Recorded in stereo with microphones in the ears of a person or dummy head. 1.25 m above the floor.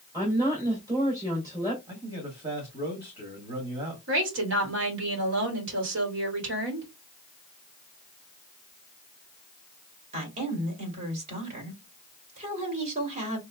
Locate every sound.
0.1 s a woman speaking: 20° right (ahead or behind), 2 m
1.9 s a man speaking: 30° right (ahead or behind), 1.3 m
4.1 s a woman speaking: 70° right (ahead or behind), 2.5 m
10.1 s a woman speaking: 40° right (ahead or behind), 2.5 m